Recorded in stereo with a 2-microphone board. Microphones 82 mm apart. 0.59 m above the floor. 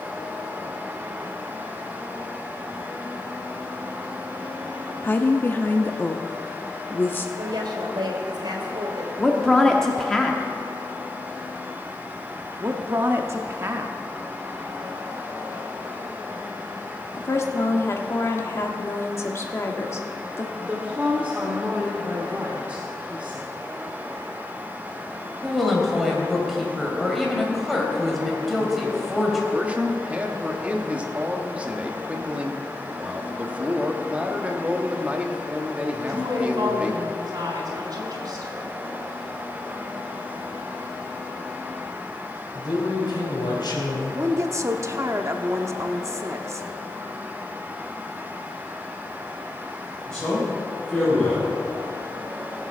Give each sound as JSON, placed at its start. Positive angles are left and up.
{"t": 5.0, "sound": "a woman speaking", "side_deg": 25, "distance_m": 0.6}
{"t": 7.4, "sound": "a woman speaking", "side_deg": -65, "distance_m": 3.0}
{"t": 9.2, "sound": "a woman speaking", "side_deg": 5, "distance_m": 0.9}
{"t": 12.6, "sound": "a woman speaking", "side_deg": -35, "distance_m": 0.7}
{"t": 17.1, "sound": "a woman speaking", "side_deg": 35, "distance_m": 1.3}
{"t": 20.6, "sound": "a woman speaking", "side_deg": -20, "distance_m": 1.4}
{"t": 25.4, "sound": "a woman speaking", "side_deg": 0, "distance_m": 2.5}
{"t": 29.5, "sound": "a man speaking", "side_deg": -15, "distance_m": 1.0}
{"t": 36.0, "sound": "a woman speaking", "side_deg": -50, "distance_m": 4.0}
{"t": 42.5, "sound": "a man speaking", "side_deg": 65, "distance_m": 3.5}
{"t": 44.1, "sound": "a woman speaking", "side_deg": -40, "distance_m": 0.8}
{"t": 50.1, "sound": "a man speaking", "side_deg": 10, "distance_m": 4.5}